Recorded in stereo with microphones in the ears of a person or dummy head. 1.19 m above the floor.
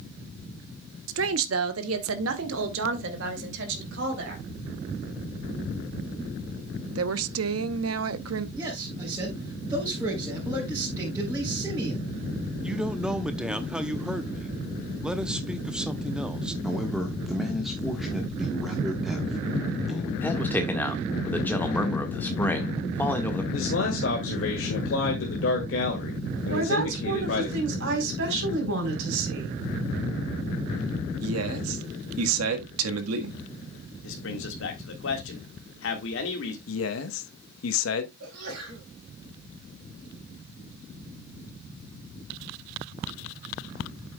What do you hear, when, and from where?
1.1 s a woman speaking: 55° right (ahead or behind), 0.9 m; by 4.4 s 70° right (ahead or behind), 3 m
7.0 s a woman speaking: 70° right (ahead or behind), 0.8 m
8.6 s a man speaking: 20° right (ahead or behind), 4 m
12.6 s a man speaking: centre (ahead or behind), 0.6 m
16.6 s a man speaking: centre (ahead or behind), 1.4 m
20.2 s a man speaking: 15° left (ahead or behind), 1.6 m
23.5 s a man speaking: 65° left (ahead or behind), 1.6 m
26.5 s a woman speaking: 80° right, 4 m
31.2 s a man speaking: 85° right, 1.6 m
34.0 s a man speaking: 70° left (ahead or behind), 1.9 m
36.7 s a man speaking: 75° left (ahead or behind), 1.1 m
38.2 s a sneeze: 85° right, 5.5 m